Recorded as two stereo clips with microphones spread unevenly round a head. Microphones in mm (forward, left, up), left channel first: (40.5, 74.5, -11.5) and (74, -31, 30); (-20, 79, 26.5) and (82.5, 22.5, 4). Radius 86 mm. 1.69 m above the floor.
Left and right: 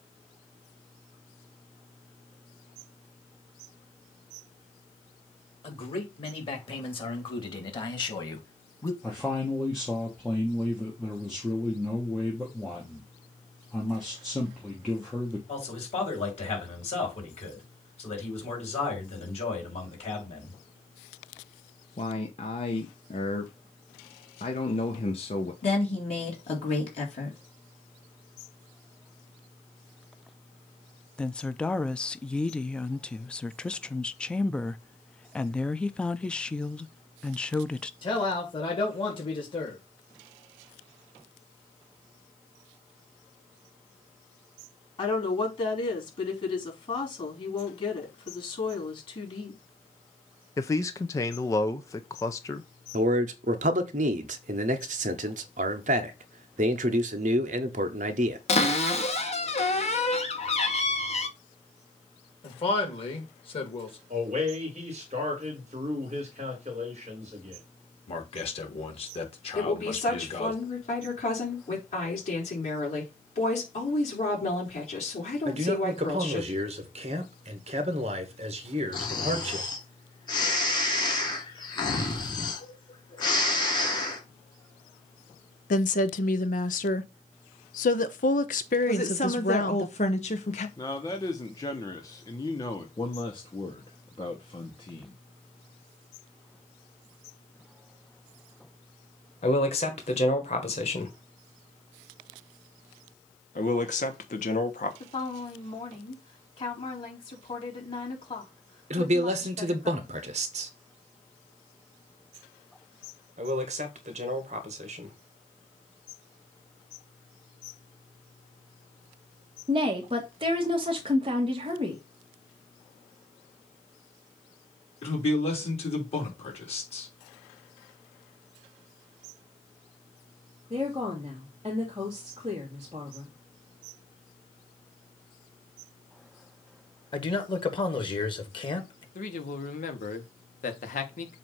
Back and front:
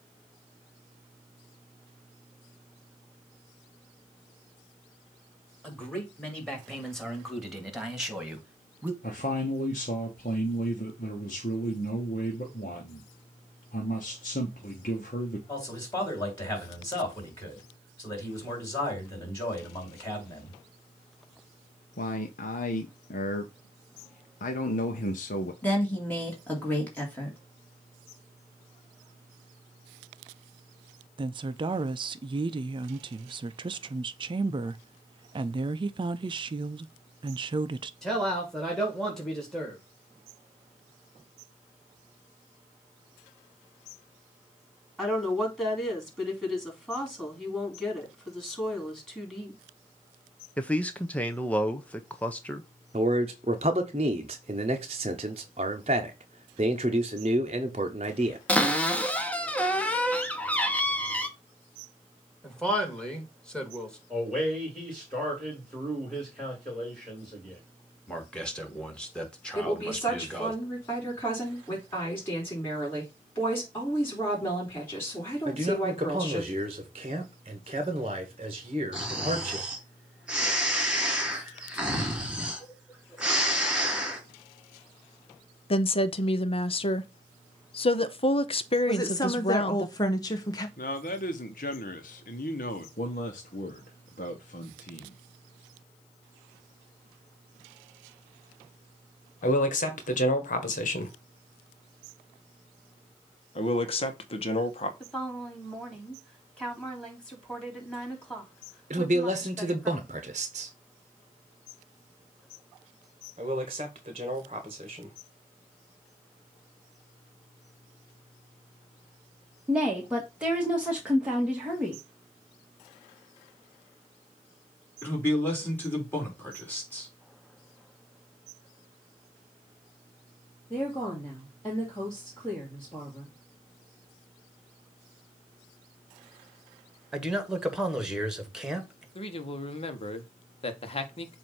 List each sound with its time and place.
5.6 s a man speaking: 70° left, 3.5 m; by 8.9 s 45° left, 1.8 m
9.0 s a man speaking: 165° right, 1.1 m
15.5 s a man speaking: 85° left, 4.5 m
22.0 s a man speaking: 150° left, 0.8 m
25.6 s a woman speaking: 80° left, 2 m
31.2 s a woman speaking: 5° left, 0.5 m
38.0 s a man speaking: 65° left, 2.5 m
45.0 s a woman speaking: 65° left, 4 m
50.6 s a man speaking: 170° right, 0.5 m
52.9 s a man speaking: 80° right, 1.0 m
58.5 s a cupboard door: 80° left, 1.2 m
62.4 s a man speaking: 70° left, 2.5 m
64.1 s a man speaking: 120° right, 3 m
68.1 s a man speaking: 70° left, 2.5 m
69.5 s a woman speaking: 85° left, 3 m
75.5 s a man speaking: 90° right, 1.4 m
78.9 s snoring: 55° left, 3 m
85.7 s a woman speaking: 115° left, 0.7 m
88.9 s a woman speaking: 140° left, 0.7 m
90.8 s a man speaking: straight behind, 1.0 m
93.0 s a man speaking: straight behind, 1.0 m
99.4 s a man speaking: 150° left, 1.3 m
103.5 s a man speaking: 150° left, 1.1 m
105.0 s a woman speaking: 70° left, 4 m
108.9 s a man speaking: 80° right, 1.1 m
113.4 s a man speaking: 90° right, 1.6 m
119.7 s a woman speaking: 115° right, 1.7 m
125.0 s a man speaking: 80° left, 3 m
130.7 s a woman speaking: 130° right, 2.5 m
137.1 s a man speaking: 60° left, 1.8 m
139.2 s a man speaking: 120° left, 1.2 m